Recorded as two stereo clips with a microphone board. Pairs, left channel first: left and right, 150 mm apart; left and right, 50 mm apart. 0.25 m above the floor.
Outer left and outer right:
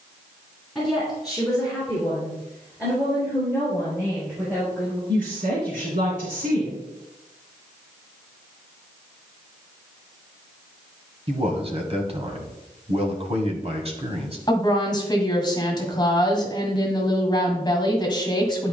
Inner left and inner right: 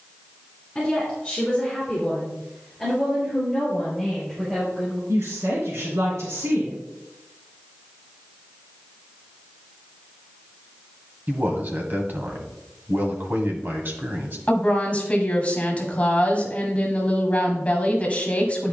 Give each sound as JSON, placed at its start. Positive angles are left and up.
{"t": 0.8, "sound": "a woman speaking", "side_deg": 0, "distance_m": 2.0}
{"t": 5.1, "sound": "a woman speaking", "side_deg": -60, "distance_m": 3.0}
{"t": 11.3, "sound": "a man speaking", "side_deg": -40, "distance_m": 1.4}
{"t": 14.5, "sound": "a woman speaking", "side_deg": 30, "distance_m": 1.7}